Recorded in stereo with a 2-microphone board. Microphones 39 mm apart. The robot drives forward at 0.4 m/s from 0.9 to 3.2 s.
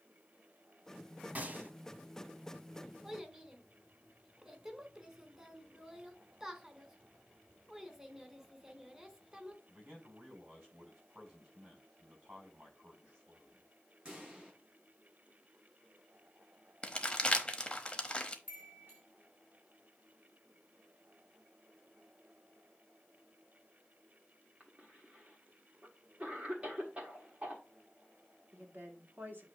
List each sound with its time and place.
1.4 s a gunshot: 45° right (ahead or behind), 1.0 m; by 1.7 s 50° right (ahead or behind), 0.9 m
3.0 s a child speaking: 20° right (ahead or behind), 1.4 m
9.7 s a man speaking: 50° right (ahead or behind), 6 m
14.1 s a pop: 35° right (ahead or behind), 5.5 m
16.8 s crumpling: 25° left (ahead or behind), 0.9 m
18.5 s a chime: 55° right (ahead or behind), 4.5 m
24.6 s a cough: 35° right (ahead or behind), 1.3 m
28.5 s a woman speaking: 55° right (ahead or behind), 1.6 m